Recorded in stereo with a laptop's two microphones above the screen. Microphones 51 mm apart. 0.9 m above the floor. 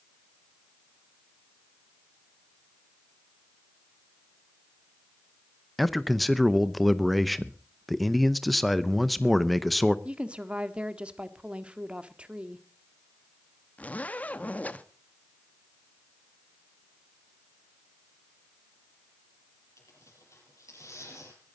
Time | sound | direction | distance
5.8 | a man speaking | centre (ahead or behind) | 0.7 m
10.1 | a woman speaking | 20° right (ahead or behind) | 1.5 m
13.8 | a zipper | 30° left (ahead or behind) | 0.9 m
19.8 | tearing paper | 85° left | 8 m